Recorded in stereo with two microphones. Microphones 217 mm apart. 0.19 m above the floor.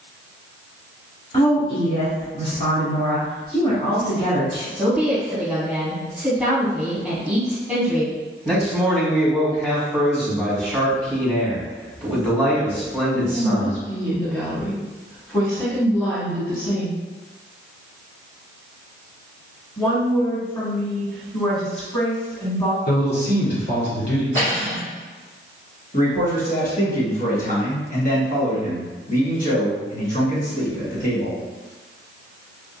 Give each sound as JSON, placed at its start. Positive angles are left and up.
{"t": 1.3, "sound": "a woman speaking", "side_deg": 30, "distance_m": 1.3}
{"t": 4.8, "sound": "a woman speaking", "side_deg": -5, "distance_m": 1.4}
{"t": 8.4, "sound": "a man speaking", "side_deg": 5, "distance_m": 1.6}
{"t": 13.2, "sound": "a woman speaking", "side_deg": 10, "distance_m": 1.3}
{"t": 19.8, "sound": "a woman speaking", "side_deg": 5, "distance_m": 1.8}
{"t": 22.9, "sound": "a man speaking", "side_deg": 45, "distance_m": 1.6}
{"t": 24.4, "sound": "cutlery clinking", "side_deg": 60, "distance_m": 1.9}
{"t": 25.9, "sound": "a man speaking", "side_deg": 40, "distance_m": 1.6}